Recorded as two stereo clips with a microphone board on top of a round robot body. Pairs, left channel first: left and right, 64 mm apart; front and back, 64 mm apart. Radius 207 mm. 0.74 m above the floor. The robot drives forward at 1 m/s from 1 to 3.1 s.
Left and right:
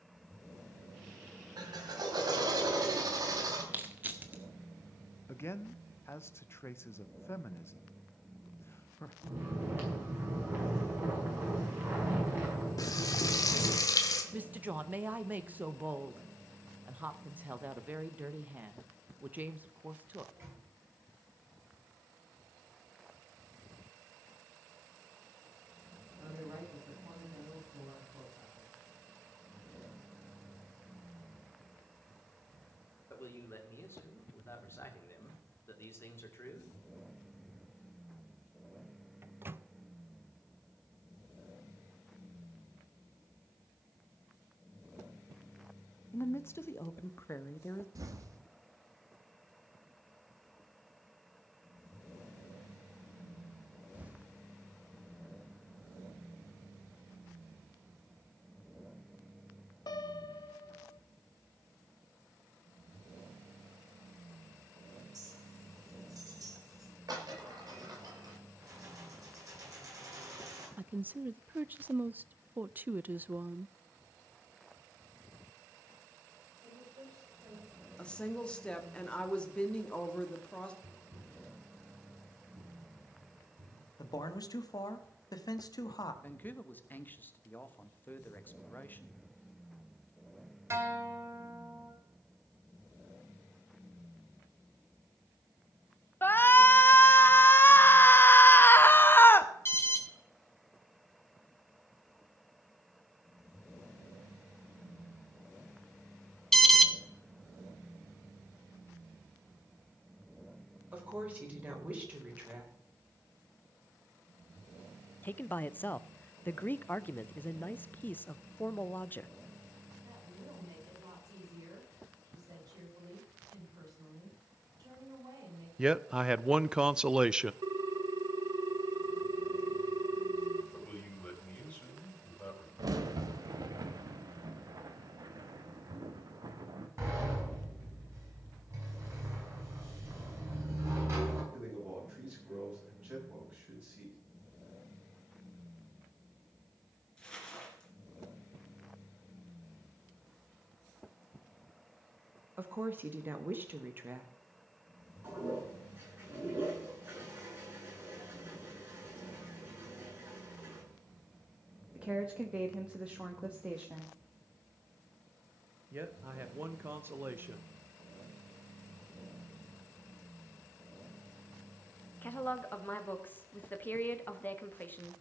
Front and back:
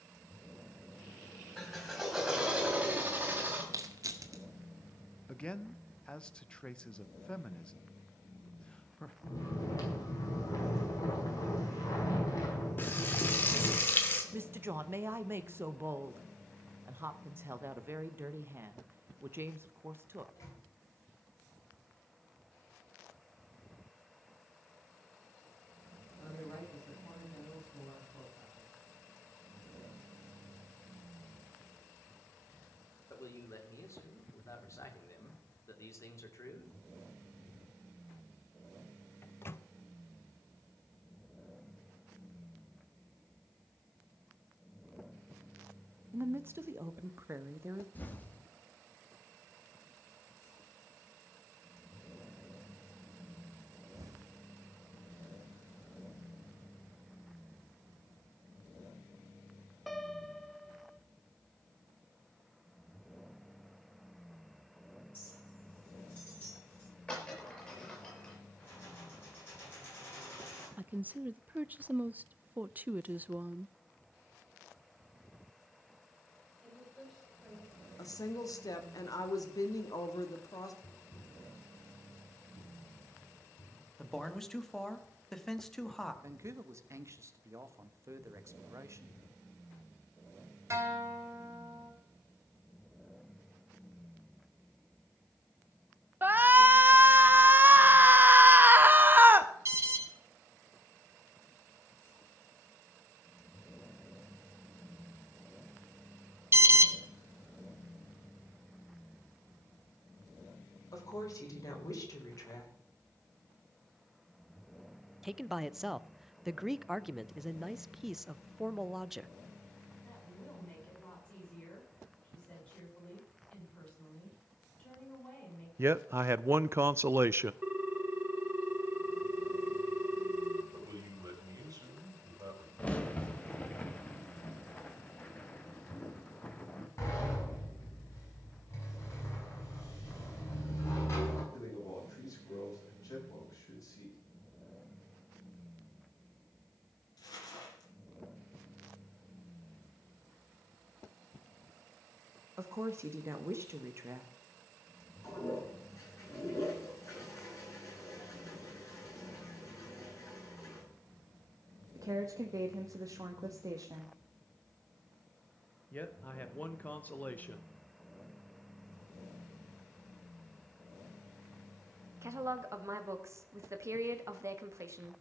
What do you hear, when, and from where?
1.6 s a drill: 85° right, 2.5 m; by 3.6 s 115° right, 2.5 m
3.7 s crushing: 155° right, 1.9 m
5.3 s a man speaking: 65° left, 1.1 m
9.2 s snoring: 35° right, 4.5 m
12.8 s frying: 60° left, 0.8 m
14.3 s a woman speaking: 145° right, 1.3 m
20.4 s a microwave: 40° right, 5 m
26.2 s a man speaking: 50° right, 7.5 m
33.1 s a man speaking: 40° left, 2.5 m
39.2 s a microwave: 45° right, 0.6 m
46.1 s a woman speaking: 135° left, 1.1 m
48.0 s an explosion: 60° right, 1.4 m
53.9 s an explosion: 160° right, 0.6 m
59.9 s a piano: 85° left, 0.6 m
65.1 s a clink: 60° right, 8 m
67.1 s breaking glass: 75° right, 6.5 m
68.6 s keys jangling: 55° right, 9.5 m
70.8 s a woman speaking: 135° right, 0.6 m
76.6 s a woman speaking: 85° right, 5 m
78.0 s a woman speaking: 15° left, 2.0 m
80.8 s tapping: 55° right, 3 m
84.0 s a man speaking: 85° left, 1.5 m
86.2 s a man speaking: 145° left, 1.5 m
90.7 s a guitar: 140° right, 3 m
96.2 s a shout: 135° left, 1.3 m
99.7 s an alarm: 140° left, 3 m
106.5 s an alarm: 170° left, 2 m
110.9 s a woman speaking: 25° right, 4.5 m
115.2 s a man speaking: 100° left, 0.7 m
120.0 s a woman speaking: 70° right, 8 m
125.8 s a man speaking: 165° right, 0.6 m
127.6 s a ringtone: 115° right, 0.8 m
130.7 s a man speaking: 155° left, 4.5 m
132.8 s a crack: 70° right, 1.3 m
137.0 s a sliding door: 45° right, 6 m
141.5 s a man speaking: 35° right, 6 m
147.2 s crumpling: 10° left, 2.5 m
152.6 s a woman speaking: 145° right, 1.4 m
155.2 s a toilet flushing: 35° right, 10 m
161.9 s a woman speaking: 165° right, 1.4 m
165.9 s a man speaking: 50° right, 1.1 m
172.2 s a woman speaking: 145° left, 1.9 m